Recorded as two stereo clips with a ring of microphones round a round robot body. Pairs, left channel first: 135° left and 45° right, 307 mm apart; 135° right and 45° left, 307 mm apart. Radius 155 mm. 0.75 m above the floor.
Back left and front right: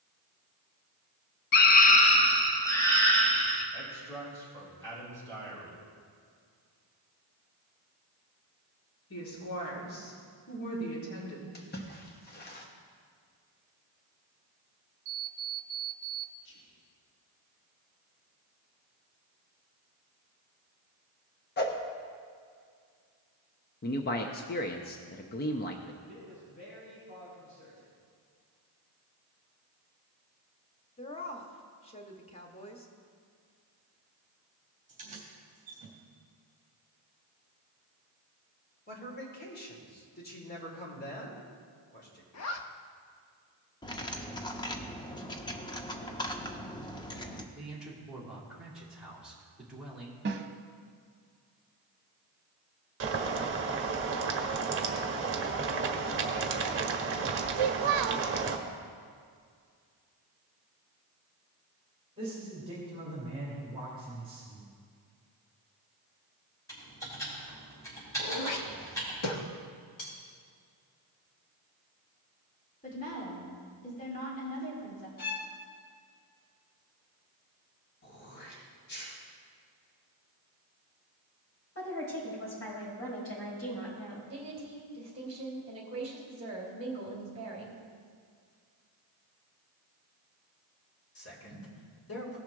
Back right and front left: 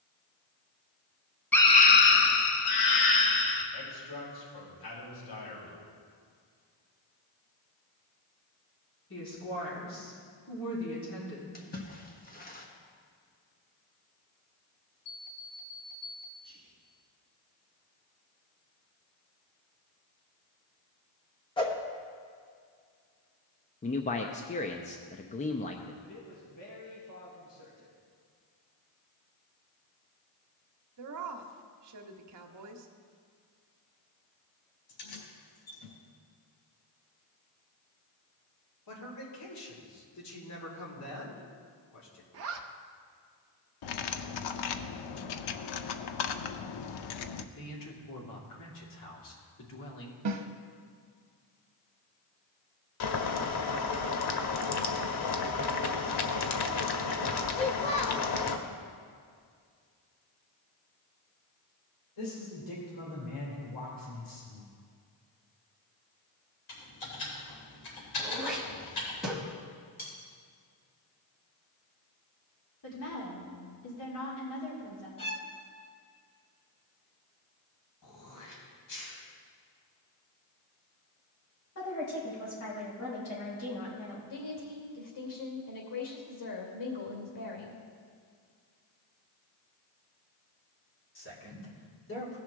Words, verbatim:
Extracts from Adam's Diary. The esquires, who were the attendants. We knew by experience that a gleam like this Bill was very far from certain. They're off, shouted the cowboys. But her vacations, did she never come then? Question. They entered poor Bob Cratchit's house, the dwelling. This is the dictum of the man who walks in his sleep. But madam, is there not another princess? Whether her ticket was by way of Leamington I do not know. Dignity, distinction, and a gracious reserve mingle in his bearing. Second, there are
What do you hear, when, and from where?
1.5 s a scream: 145° left, 0.6 m; by 3.6 s 135° right, 1.7 m
3.7 s a man speaking: 145° right, 4 m
9.1 s a woman speaking: straight behind, 2 m
11.6 s a splash: 175° left, 1.3 m
15.1 s an alarm clock: 75° right, 0.8 m
16.4 s whispering: 115° left, 1.8 m
21.6 s a whoosh: 160° left, 1.1 m
23.8 s a man speaking: 170° left, 0.6 m
26.0 s a man speaking: 175° right, 4 m
31.0 s a woman speaking: 65° left, 1.1 m
34.9 s keys jangling: 115° right, 3 m
38.9 s a man speaking: 165° right, 2.5 m
42.3 s a zipper: 90° left, 0.8 m
43.8 s cutlery clinking: 150° right, 0.6 m
47.5 s a man speaking: 135° right, 2.5 m
50.2 s a snare drum: 10° left, 0.8 m
53.0 s boiling: 100° right, 0.9 m
57.6 s a child speaking: 65° right, 0.7 m
62.2 s a man speaking: 120° right, 3 m
66.7 s typing on a keyboard: 145° right, 3.5 m
68.2 s throat clearing: 135° left, 1.3 m
70.0 s cutlery clinking: 165° left, 3.5 m
72.8 s a woman speaking: 160° right, 2.5 m
75.2 s a violin: 165° left, 1.2 m
78.0 s throat clearing: 170° right, 3.5 m
81.8 s a woman speaking: straight behind, 4.5 m
84.3 s a woman speaking: 115° right, 3 m
91.2 s a man speaking: 175° left, 2.5 m